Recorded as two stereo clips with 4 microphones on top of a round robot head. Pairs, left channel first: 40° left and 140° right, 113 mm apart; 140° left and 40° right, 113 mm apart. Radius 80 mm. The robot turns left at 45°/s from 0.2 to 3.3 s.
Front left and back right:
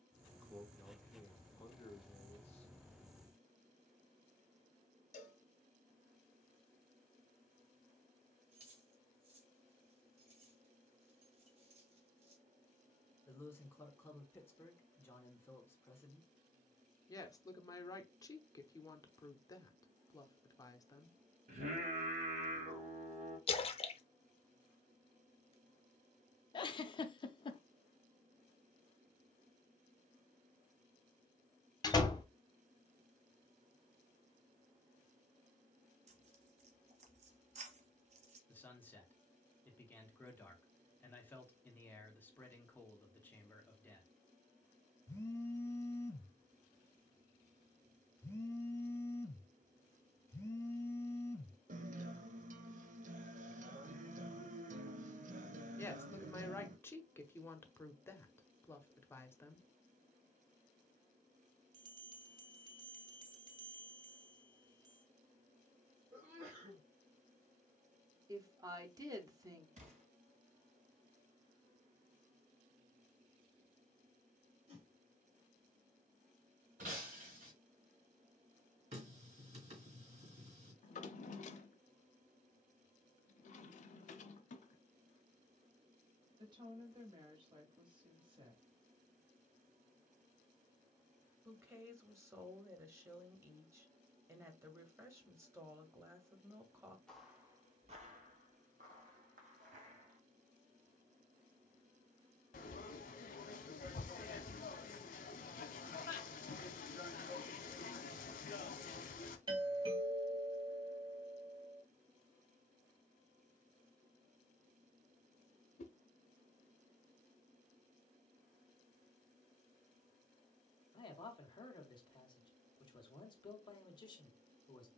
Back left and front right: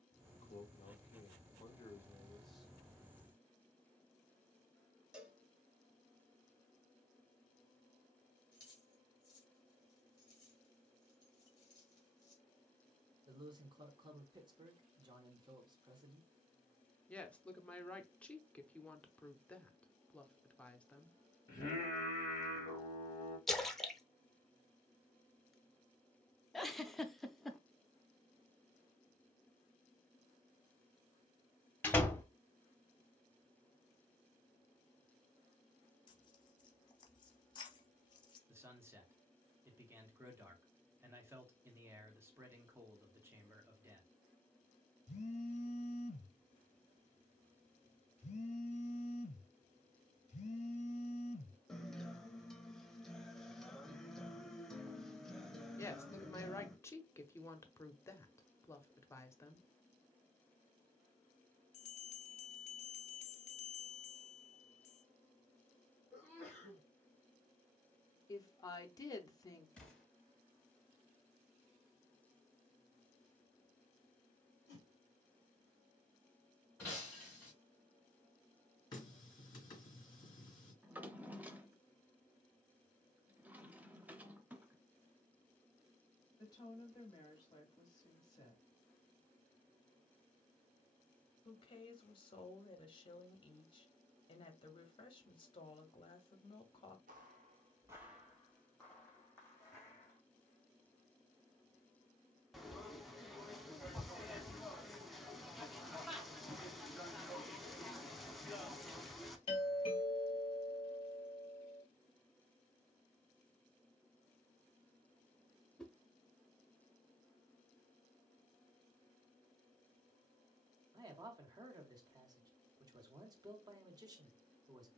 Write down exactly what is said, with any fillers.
Quote, y'all can't Hunger Games. The Lewis and Clark Club of Pittsburgh, John M. Phillips, president. Yes, look at my right cheek if you want to prove that, Bluff advised them. The sun set. It began to grow dark, and I felt in the air the spreading cold of the chamber of death. Yes, look at my right cheek if you want to prove that, Bluff advised them. If I did think... The tone of their marriage life was soon set. Bouquets were sold at a shilling each, and at the refreshment stall a glass of milk cost. I have often heard of this passage, which was once built by a magician who was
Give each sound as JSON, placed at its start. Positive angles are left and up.
{"t": 0.3, "sound": "a man speaking", "azimuth_deg": 145, "distance_m": 1.4}
{"t": 5.1, "sound": "a cowbell", "azimuth_deg": 40, "distance_m": 1.0}
{"t": 8.5, "sound": "keys jangling", "azimuth_deg": -170, "distance_m": 2.5}
{"t": 13.3, "sound": "a man speaking", "azimuth_deg": -15, "distance_m": 1.1}
{"t": 17.1, "sound": "a woman speaking", "azimuth_deg": 65, "distance_m": 0.8}
{"t": 21.5, "sound": "singing", "azimuth_deg": -160, "distance_m": 2.5}
{"t": 23.5, "sound": "a splash", "azimuth_deg": 50, "distance_m": 0.8}
{"t": 26.5, "sound": "a giggle", "azimuth_deg": 50, "distance_m": 0.6}
{"t": 31.8, "sound": "a door slam", "azimuth_deg": 70, "distance_m": 1.1}
{"t": 36.1, "sound": "tearing paper", "azimuth_deg": -170, "distance_m": 0.7}
{"t": 38.5, "sound": "a man speaking", "azimuth_deg": -5, "distance_m": 1.2}
{"t": 45.1, "sound": "a phone buzzing", "azimuth_deg": 115, "distance_m": 0.7}
{"t": 51.7, "sound": "a guitar", "azimuth_deg": -135, "distance_m": 0.6}
{"t": 55.8, "sound": "a woman speaking", "azimuth_deg": 95, "distance_m": 0.9}
{"t": 61.7, "sound": "a bell", "azimuth_deg": 170, "distance_m": 0.8}
{"t": 66.1, "sound": "a sneeze", "azimuth_deg": -145, "distance_m": 2.5}
{"t": 68.3, "sound": "a woman speaking", "azimuth_deg": 180, "distance_m": 1.0}
{"t": 69.8, "sound": "an explosion", "azimuth_deg": -140, "distance_m": 3.0}
{"t": 74.7, "sound": "a whoosh", "azimuth_deg": -160, "distance_m": 2.5}
{"t": 76.8, "sound": "breaking glass", "azimuth_deg": -150, "distance_m": 3.0}
{"t": 78.9, "sound": "a running tap", "azimuth_deg": -170, "distance_m": 3.0}
{"t": 80.8, "sound": "a drawer", "azimuth_deg": 35, "distance_m": 0.6}
{"t": 86.4, "sound": "a woman speaking", "azimuth_deg": -175, "distance_m": 2.0}
{"t": 91.5, "sound": "a woman speaking", "azimuth_deg": 165, "distance_m": 1.4}
{"t": 97.1, "sound": "footsteps", "azimuth_deg": -40, "distance_m": 0.6}
{"t": 102.5, "sound": "frying", "azimuth_deg": 50, "distance_m": 0.6}
{"t": 109.5, "sound": "a doorbell", "azimuth_deg": 175, "distance_m": 3.0}
{"t": 115.8, "sound": "a whoosh", "azimuth_deg": 55, "distance_m": 0.7}
{"t": 120.9, "sound": "a man speaking", "azimuth_deg": 5, "distance_m": 1.3}